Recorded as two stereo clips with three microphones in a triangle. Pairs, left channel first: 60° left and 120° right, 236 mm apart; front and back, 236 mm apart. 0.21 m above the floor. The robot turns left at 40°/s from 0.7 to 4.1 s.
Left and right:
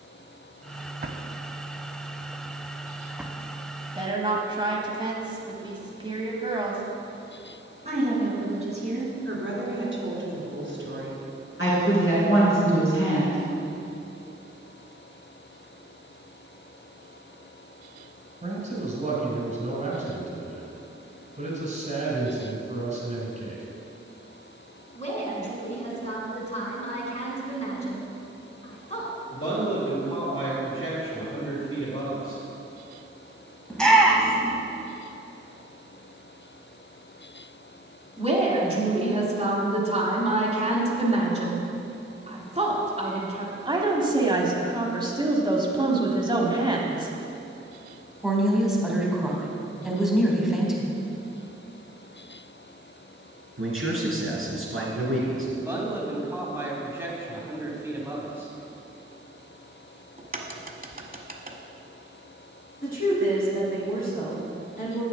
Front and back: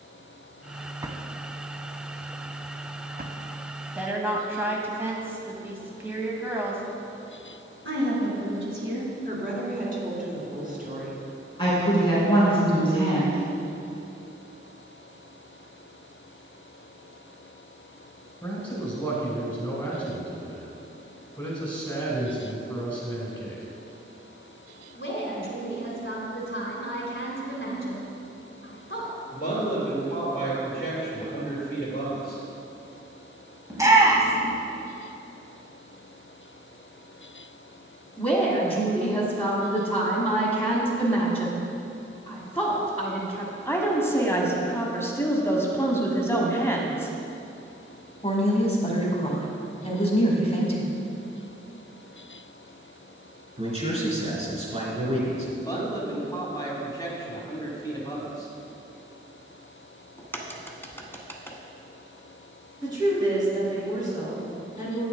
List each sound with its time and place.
1.0 s a drawer: 110° right, 0.6 m; by 3.4 s 155° left, 0.6 m
4.0 s a woman speaking: 110° right, 1.3 m; by 6.8 s 120° right, 1.3 m
7.8 s a woman speaking: 170° right, 2.0 m
9.2 s a woman speaking: 135° right, 2.5 m
11.6 s a woman speaking: 65° left, 2.5 m
18.4 s a man speaking: 80° right, 1.4 m
24.9 s a woman speaking: 5° left, 1.9 m
29.3 s a man speaking: 50° left, 3.5 m
33.7 s a shout: 140° left, 1.0 m
38.2 s a woman speaking: 75° right, 1.2 m
43.6 s a woman speaking: 70° right, 1.2 m
48.2 s a woman speaking: 35° right, 1.4 m
53.6 s a man speaking: 125° right, 3.5 m
55.6 s a man speaking: 55° right, 1.4 m
60.2 s a crack: 75° right, 0.8 m
62.8 s a woman speaking: 110° left, 3 m